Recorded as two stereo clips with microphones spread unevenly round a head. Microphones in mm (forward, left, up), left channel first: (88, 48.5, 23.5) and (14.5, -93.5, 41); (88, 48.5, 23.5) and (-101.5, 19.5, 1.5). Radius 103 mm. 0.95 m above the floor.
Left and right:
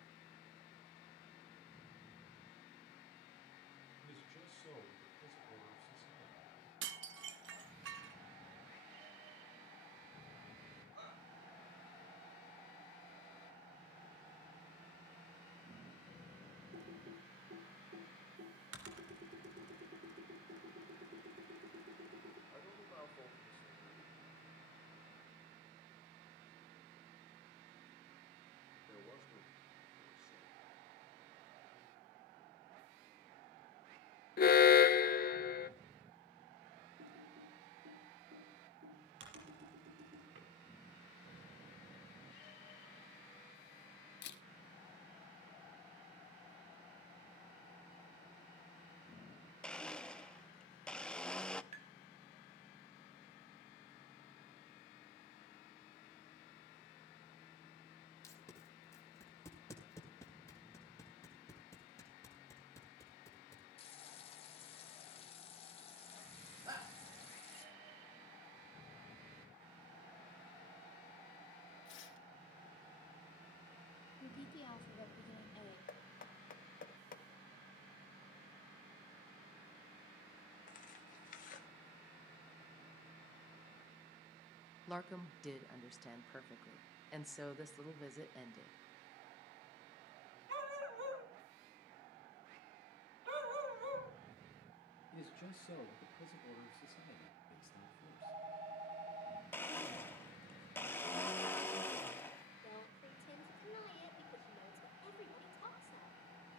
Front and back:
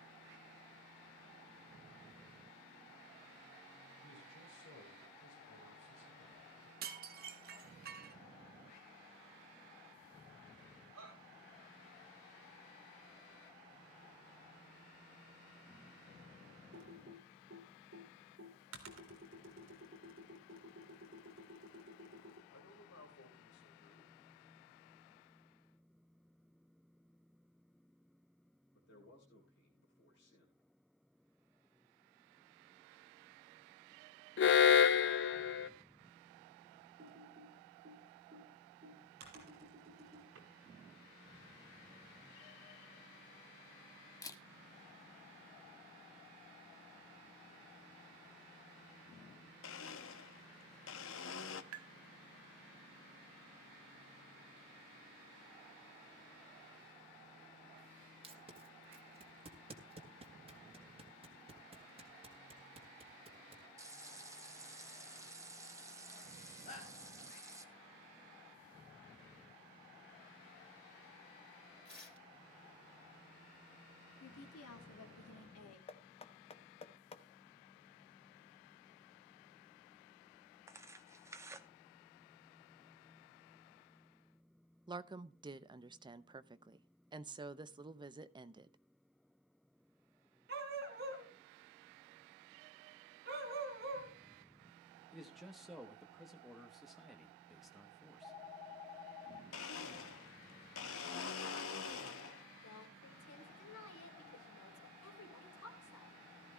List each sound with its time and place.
4.0 s a man speaking: 25° right, 4.5 m
6.8 s dishes clattering: 120° right, 1.1 m
10.9 s a shout: 145° right, 7 m
16.7 s typing on a keyboard: 140° right, 2.5 m
22.5 s a man speaking: 15° right, 4 m
28.7 s a man speaking: 30° right, 10 m
34.4 s an alarm: 35° left, 0.6 m
37.0 s typing on a keyboard: 125° right, 5 m
40.4 s a drawer: 140° right, 4 m
44.2 s a camera shutter: 75° left, 1.2 m
49.6 s a blender: 25° right, 0.7 m
51.7 s tapping: straight behind, 0.9 m
58.2 s tape being pulled: 135° left, 1.9 m
63.8 s frying: 115° left, 1.3 m
66.7 s a shout: 50° right, 6.5 m
71.8 s tearing paper: 90° left, 3 m
74.2 s a woman speaking: 5° left, 2 m
75.9 s knocking: 70° left, 0.9 m
80.7 s tearing paper: 115° left, 1.0 m
84.9 s a woman speaking: 145° left, 0.6 m
90.5 s a dog barking: 125° right, 2.5 m
95.1 s a man speaking: 100° left, 1.0 m
98.0 s a phone ringing: 70° right, 1.8 m
99.5 s a blender: 10° right, 1.4 m
102.6 s a woman speaking: 10° left, 3.5 m